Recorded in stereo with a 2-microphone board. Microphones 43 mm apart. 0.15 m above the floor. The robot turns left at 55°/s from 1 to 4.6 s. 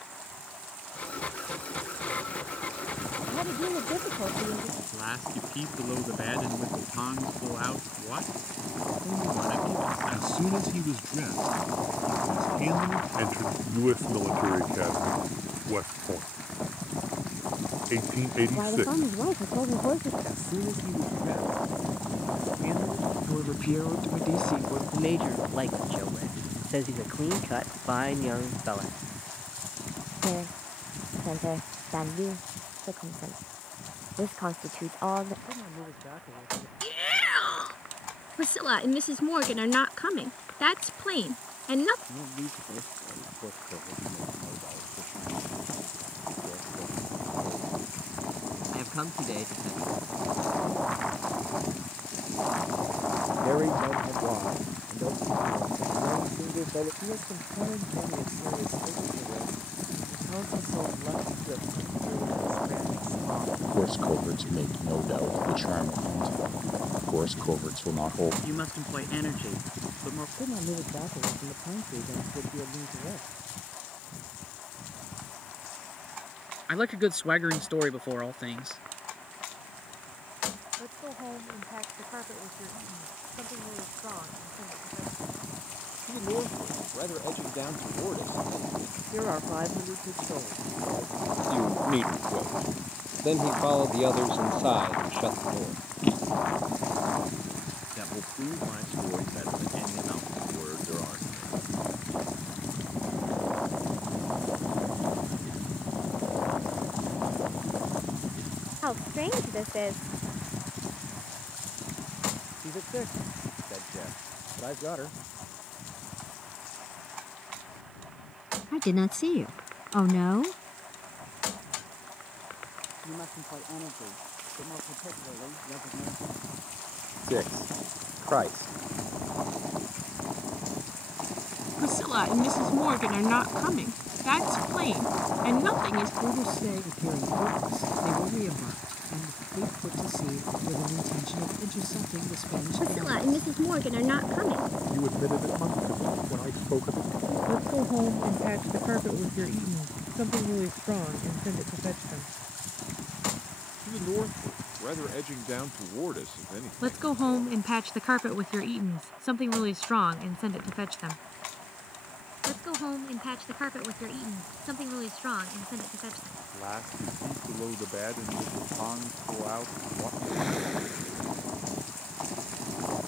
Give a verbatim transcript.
What a deal of difficulty in this. At last you peep below the bed and with the tongs pull out what? Only one of you. As soon as he was dressed, Hanley entered U S Military Academy, West Point. eighteen eighty-six. Why, the farmer's wife had told him horses. As soon as he was dressed, Hanley, however, Piero de Medici was the major, like Joe Red. Says he's a clean-cut, fine young fella. Here, Sensei, stand you, circumstance. This constitutes all the... Yeah! Priscilla and Missus Morgan are not coming. That's plain. And nothing... I have come today to tell you. Married men have wives, and those who have one single fellow who has some time and experience taken to rest. Tells us so lucky to have come through this small. Coarse coverts make, no doubt, the charm of hunting. Coarse coverts will not hold. You must employ energy, but more... Could not move it back away from the pine trees and still be able to rest. I like a good swaggering story before all things. Let's go home and pack the carpet with your something really strong and to the northward, rather edging down toward us. Here are five hundred pistols. You needn't wait. Then he followed the others inside and shut the door. That will prove my story better than any amount of words or arguments. How strange this is. She's at six, said Jeff. But I've got her. I did not see you. Oh, no? You must employ energy, but more particularly resignation. Six. Christ. Priscilla and Missus Morgan are not coming. That's plain. And nothing is further said appearing hopeless. They were re-embarked, and the fleet put to sea with an intention of intercepting the Spanish Priscilla and Missus Morgan are not coming. You admitted it months ago when I spoke of it. Let's go home and patch the carpet with your eating. Something really strong, and send it to fetch them. To the northward, rather edging down toward us, if anything. Let's go home and patch the carpet with your Eatons. Something really strong, and send it to fetch them. Let's go home and patch the carpet with your Eatons. Something really strong, and send it to fetch them. Last, you peep below the bed and with the tongs pull out what?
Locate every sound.
3.3 s a woman speaking: 30° right; by 4.7 s 100° right
4.8 s a man speaking: 10° left (ahead or behind)
10.1 s a man speaking: 20° right (ahead or behind)
13.2 s a man speaking: 75° right (ahead or behind)
18.6 s a woman speaking: 60° left (ahead or behind)
20.2 s a man speaking: 65° right (ahead or behind)
23.3 s a woman speaking: 25° left (ahead or behind)
24.9 s a man speaking: 5° right (ahead or behind)
30.2 s a woman speaking: 20° right (ahead or behind)
35.5 s a man speaking: 65° right (ahead or behind)
36.8 s a shout: 25° left (ahead or behind)
38.4 s a woman speaking: 30° left (ahead or behind)
42.1 s a man speaking: 50° left (ahead or behind)
43.4 s a man speaking: 20° left (ahead or behind)
48.7 s a man speaking: 20° right (ahead or behind)
53.4 s a man speaking: 75° right (ahead or behind)
57.0 s a woman speaking: 60° right (ahead or behind)
63.7 s a man speaking: 5° left (ahead or behind)
68.4 s a woman speaking: 45° left (ahead or behind)
70.4 s a man speaking: 65° left (ahead or behind)
76.7 s a man speaking: 15° right (ahead or behind)
80.8 s a woman speaking: 55° right (ahead or behind)
86.1 s a man speaking: 70° left (ahead or behind)
89.1 s a woman speaking: 55° right (ahead or behind)
91.5 s a man speaking: 25° right (ahead or behind)
96.0 s a drawer: 30° left (ahead or behind)
98.0 s a man speaking: 10° left (ahead or behind)
108.8 s a woman speaking: 35° right (ahead or behind)
112.6 s a man speaking: 40° left (ahead or behind)
118.7 s a woman speaking: 10° left (ahead or behind)
123.0 s a woman speaking: 30° left (ahead or behind)
127.3 s a man speaking: 70° right (ahead or behind)
131.8 s a woman speaking: 5° left (ahead or behind)
136.2 s a man speaking: 10° left (ahead or behind)
142.8 s a woman speaking: 35° right (ahead or behind)
144.9 s a man speaking: 65° left (ahead or behind)
147.5 s a woman speaking: 55° right (ahead or behind)
153.8 s a man speaking: 20° left (ahead or behind)
156.8 s a woman speaking: 10° right (ahead or behind)
162.5 s a woman speaking: 20° right (ahead or behind)
166.4 s a man speaking: 20° right (ahead or behind)
170.2 s a whoosh: 5° right (ahead or behind)